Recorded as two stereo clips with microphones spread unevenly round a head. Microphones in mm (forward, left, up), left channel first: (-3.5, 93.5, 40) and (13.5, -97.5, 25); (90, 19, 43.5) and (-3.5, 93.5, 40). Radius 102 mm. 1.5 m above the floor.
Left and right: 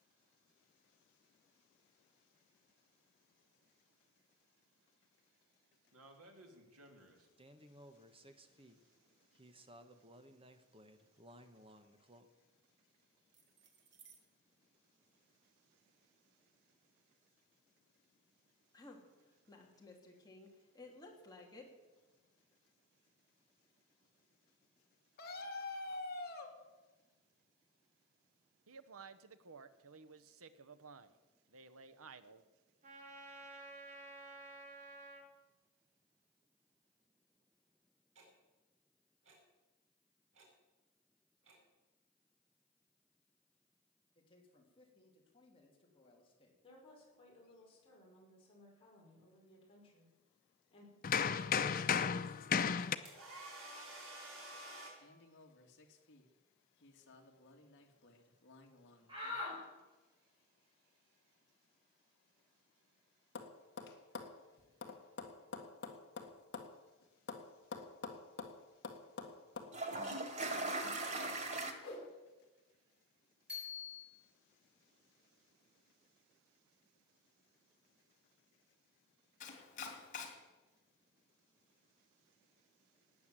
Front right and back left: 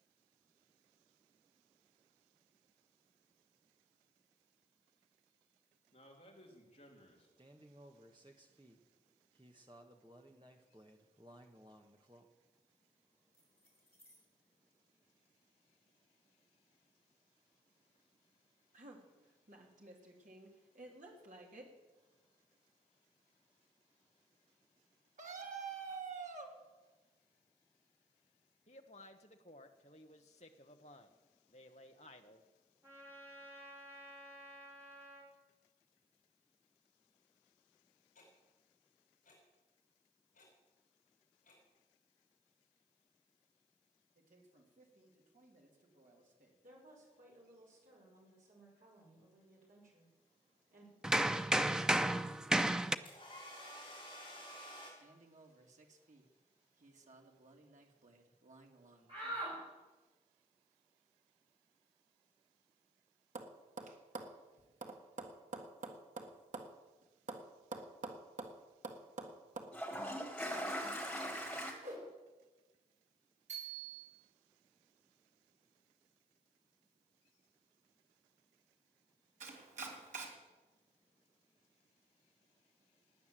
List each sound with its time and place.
5.9 s a man speaking: 90° right, 3 m
7.4 s a man speaking: 150° right, 1.2 m
13.3 s keys jangling: 120° right, 1.8 m
18.7 s a woman speaking: 165° left, 3 m
25.2 s a scream: 140° left, 3 m
28.7 s a man speaking: 85° right, 1.0 m
32.8 s a trumpet: 140° right, 2 m
38.1 s ticking: 60° right, 5.5 m
44.1 s a man speaking: 160° left, 3.5 m
46.6 s a woman speaking: 160° left, 5.5 m
51.0 s hammering: 55° left, 0.6 m
53.0 s a hair dryer: 100° right, 4.5 m
55.0 s a man speaking: 130° left, 2.5 m
59.1 s a shout: 150° right, 6 m
63.4 s tapping: 130° left, 1.8 m
69.7 s a toilet flushing: 115° right, 1.4 m
71.8 s a whoosh: 160° left, 5 m
73.5 s a bicycle bell: 170° right, 8.5 m
79.4 s chopping: 140° left, 2.5 m